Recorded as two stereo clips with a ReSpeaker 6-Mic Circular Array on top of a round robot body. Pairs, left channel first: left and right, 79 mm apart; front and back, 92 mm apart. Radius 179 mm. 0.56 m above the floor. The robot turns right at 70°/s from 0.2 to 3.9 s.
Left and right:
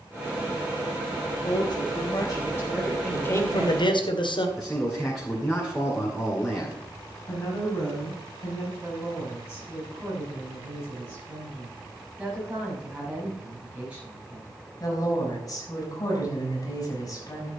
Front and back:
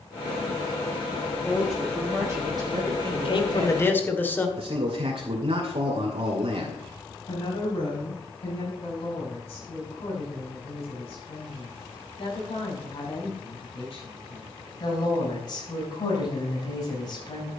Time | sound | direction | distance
1.4 | a woman speaking | 65° left | 1.8 m
3.1 | a man speaking | 15° left | 2 m
4.6 | a man speaking | 170° left | 2.5 m
7.3 | a woman speaking | 30° left | 5 m
8.8 | a woman speaking | 15° right | 6 m
14.8 | a woman speaking | 40° left | 6.5 m